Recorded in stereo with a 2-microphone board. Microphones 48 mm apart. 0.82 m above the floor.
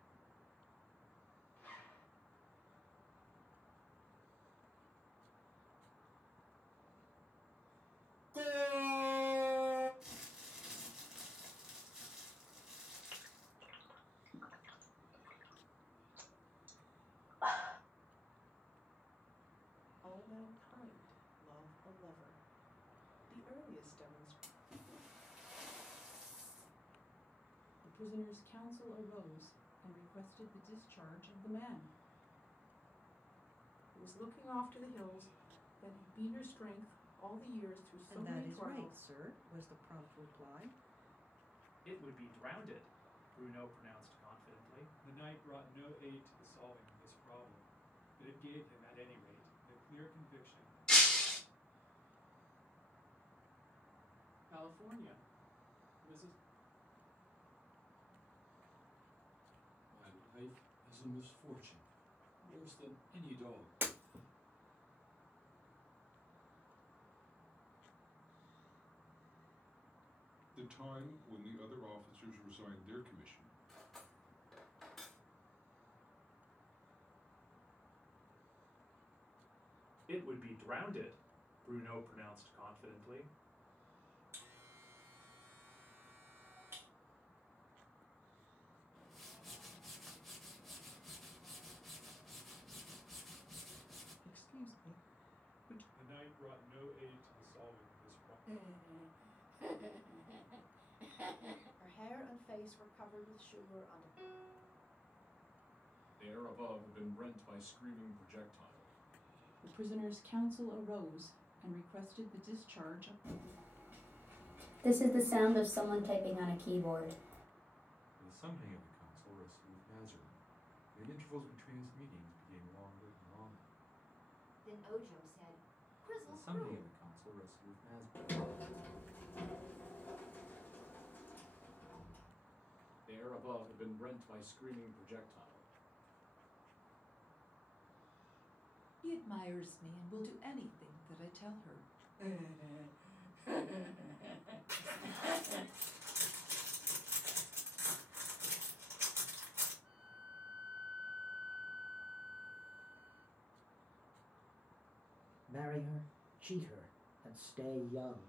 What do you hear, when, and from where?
1.6 s a zipper: 40° left (ahead or behind), 1.3 m
8.3 s a shout: 45° right (ahead or behind), 0.7 m
10.0 s crumpling: 10° right (ahead or behind), 0.9 m
13.1 s a gasp: 45° right (ahead or behind), 0.8 m
20.0 s a woman speaking: 15° left (ahead or behind), 0.8 m
24.4 s a splash: 10° right (ahead or behind), 1.0 m
27.8 s a woman speaking: 50° left (ahead or behind), 0.6 m
34.0 s a woman speaking: 45° left (ahead or behind), 0.9 m
38.1 s a woman speaking: 50° right (ahead or behind), 0.5 m
41.9 s a man speaking: 10° left (ahead or behind), 1.0 m
45.0 s a man speaking: 50° left (ahead or behind), 1.3 m
50.9 s breaking glass: 15° left (ahead or behind), 0.7 m
54.5 s a woman speaking: 65° right (ahead or behind), 0.9 m
59.9 s a man speaking: 45° right (ahead or behind), 1.4 m
63.8 s breaking glass: 45° right (ahead or behind), 1.1 m
70.6 s a man speaking: 20° right (ahead or behind), 0.9 m
73.7 s cutlery clinking: 5° left (ahead or behind), 0.7 m
80.1 s a man speaking: 20° right (ahead or behind), 1.0 m
84.3 s a buzzer: 60° right (ahead or behind), 0.7 m
89.0 s a whoosh: 5° left (ahead or behind), 0.5 m
94.2 s a woman speaking: 35° left (ahead or behind), 0.5 m
95.9 s a man speaking: 30° right (ahead or behind), 1.4 m
98.5 s laughter: 35° right (ahead or behind), 1.0 m
101.8 s a woman speaking: 20° left (ahead or behind), 0.8 m
104.2 s a piano: 25° right (ahead or behind), 0.9 m
106.2 s a man speaking: 15° right (ahead or behind), 1.3 m
109.6 s a woman speaking: 40° right (ahead or behind), 1.2 m
113.2 s typing on a keyboard: 45° right (ahead or behind), 1.1 m
118.2 s a man speaking: 10° right (ahead or behind), 1.4 m
124.7 s a woman speaking: 10° right (ahead or behind), 1.5 m
126.2 s a man speaking: 60° right (ahead or behind), 0.9 m
128.2 s a sliding door: 40° left (ahead or behind), 0.5 m
133.1 s a man speaking: 25° right (ahead or behind), 0.8 m
139.0 s a woman speaking: 30° left (ahead or behind), 0.7 m
142.2 s laughter: 60° right (ahead or behind), 1.3 m
144.7 s a zipper: 60° right (ahead or behind), 0.9 m
149.8 s a flute: 15° right (ahead or behind), 1.1 m
155.5 s a man speaking: 30° right (ahead or behind), 0.5 m